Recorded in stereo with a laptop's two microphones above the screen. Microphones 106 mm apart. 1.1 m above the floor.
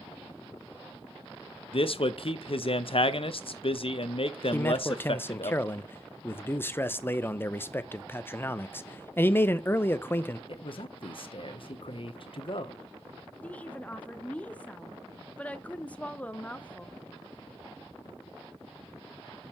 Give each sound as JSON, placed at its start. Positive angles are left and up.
{"t": 1.7, "sound": "a man speaking", "side_deg": 60, "distance_m": 0.8}
{"t": 4.5, "sound": "a man speaking", "side_deg": 20, "distance_m": 0.7}
{"t": 10.5, "sound": "a man speaking", "side_deg": 55, "distance_m": 0.9}
{"t": 13.4, "sound": "a woman speaking", "side_deg": 15, "distance_m": 0.7}